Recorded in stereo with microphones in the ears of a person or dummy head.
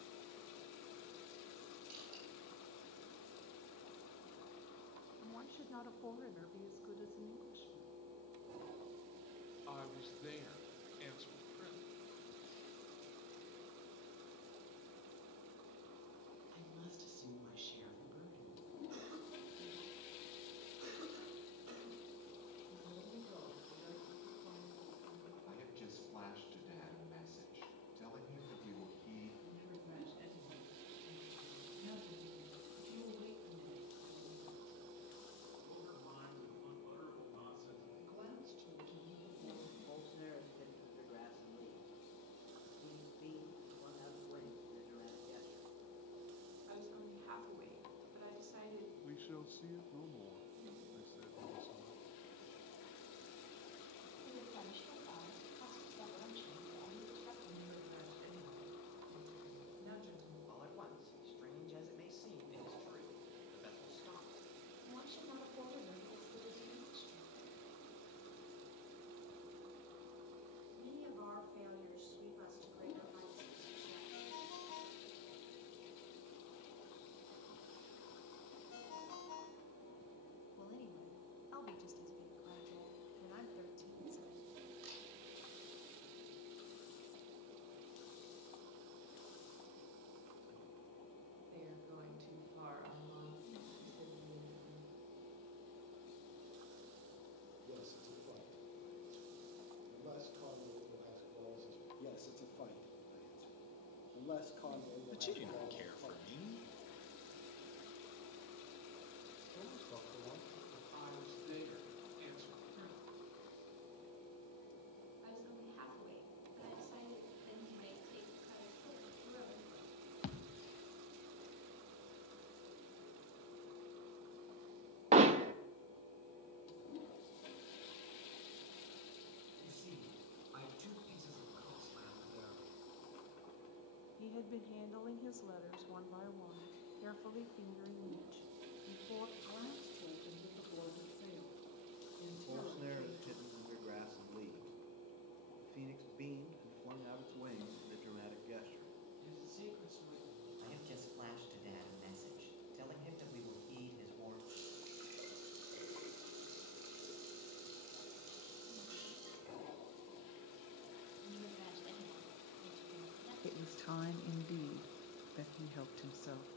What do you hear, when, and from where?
1.9 s crushing: 50° right (ahead or behind), 7.5 m
5.2 s a woman speaking: 15° left (ahead or behind), 1.0 m
9.7 s a woman speaking: centre (ahead or behind), 2.5 m
16.5 s a woman speaking: 75° right (ahead or behind), 4.5 m
18.9 s a cough: 75° right (ahead or behind), 4.5 m
22.7 s a woman speaking: 5° right (ahead or behind), 4.5 m
25.5 s a man speaking: 15° left (ahead or behind), 5.5 m
29.4 s a woman speaking: 90° right, 9 m
35.6 s a man speaking: 80° right, 8.5 m
38.0 s a woman speaking: 45° right (ahead or behind), 5 m
39.7 s a man speaking: 45° left (ahead or behind), 2 m
46.7 s a woman speaking: 55° right (ahead or behind), 3.5 m
49.0 s a man speaking: 15° left (ahead or behind), 0.7 m
54.2 s a woman speaking: 20° left (ahead or behind), 6 m
57.5 s a woman speaking: 50° right (ahead or behind), 3.5 m
60.5 s a man speaking: 5° right (ahead or behind), 5 m
64.8 s a woman speaking: 25° right (ahead or behind), 4.5 m
70.8 s a woman speaking: 80° right, 10 m
74.1 s a ringtone: 80° left, 3.5 m
80.6 s a woman speaking: 70° left (ahead or behind), 1.7 m
84.8 s a camera shutter: 75° right (ahead or behind), 6.5 m
91.5 s a woman speaking: 60° right (ahead or behind), 4 m
97.6 s a man speaking: 40° right (ahead or behind), 3.5 m
102.0 s a man speaking: 40° left (ahead or behind), 2 m
105.1 s a man speaking: 45° left (ahead or behind), 1.8 m
109.5 s a man speaking: 10° left (ahead or behind), 5 m
110.9 s a woman speaking: 65° right (ahead or behind), 8 m
115.2 s a woman speaking: 65° right (ahead or behind), 6.5 m
120.2 s a thud: 40° left (ahead or behind), 1.4 m
125.1 s hammering: 40° right (ahead or behind), 0.7 m
129.6 s a man speaking: 65° right (ahead or behind), 7.5 m
134.2 s a woman speaking: 65° left (ahead or behind), 1.2 m
139.4 s a woman speaking: 60° left (ahead or behind), 2.5 m
142.3 s a man speaking: 30° right (ahead or behind), 1.3 m
149.2 s a man speaking: 75° right (ahead or behind), 9.5 m
150.6 s a man speaking: 30° right (ahead or behind), 2.5 m
154.5 s a running tap: 50° right (ahead or behind), 4 m
161.2 s a woman speaking: 30° left (ahead or behind), 4 m
163.4 s a woman speaking: 50° left (ahead or behind), 0.6 m